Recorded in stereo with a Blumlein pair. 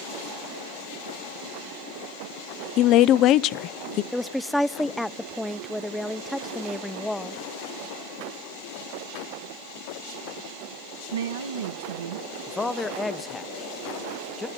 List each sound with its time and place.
2.8 s a woman speaking: 35° left, 0.5 m
4.1 s a woman speaking: 5° left, 0.5 m
11.1 s a woman speaking: 65° right, 1.0 m
12.5 s a man speaking: 10° left, 0.9 m